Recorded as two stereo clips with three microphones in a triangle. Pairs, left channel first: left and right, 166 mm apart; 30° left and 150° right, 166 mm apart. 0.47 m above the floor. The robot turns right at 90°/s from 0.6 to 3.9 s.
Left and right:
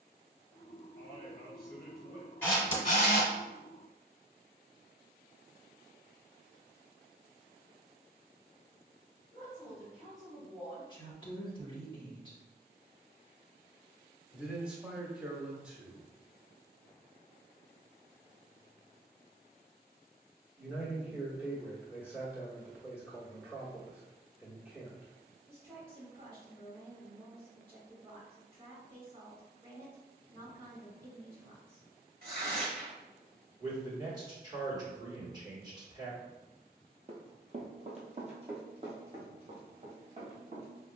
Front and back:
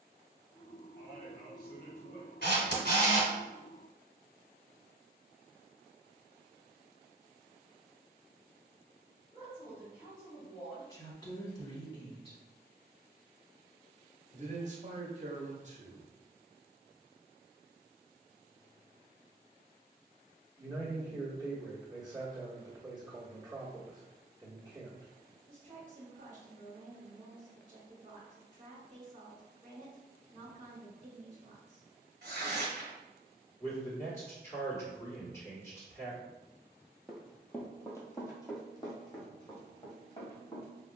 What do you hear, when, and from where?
0.9 s a man speaking: 90° left, 2.0 m; by 2.3 s 145° right, 2.0 m
2.4 s a camera shutter: 10° left, 1.0 m; by 3.3 s 90° left, 1.0 m
9.3 s a woman speaking: 5° right, 1.8 m
10.9 s a woman speaking: 65° left, 0.9 m
14.3 s a man speaking: 170° right, 1.0 m
20.6 s a man speaking: 160° right, 1.1 m
25.5 s a woman speaking: 135° right, 1.4 m
32.2 s tearing paper: 125° right, 1.2 m
33.6 s a man speaking: 35° right, 1.7 m
37.1 s running footsteps: 65° right, 0.6 m; by 40.9 s 35° right, 2.5 m